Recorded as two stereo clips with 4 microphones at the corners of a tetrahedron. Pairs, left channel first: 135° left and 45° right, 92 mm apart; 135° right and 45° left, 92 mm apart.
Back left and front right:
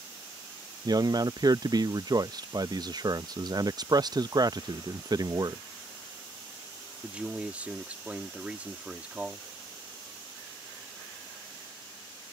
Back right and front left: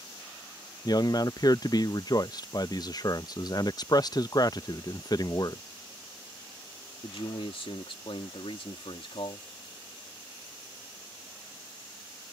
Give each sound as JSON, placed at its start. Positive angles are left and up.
{"t": 0.8, "sound": "a man speaking", "azimuth_deg": -90}
{"t": 7.0, "sound": "a man speaking", "azimuth_deg": -120}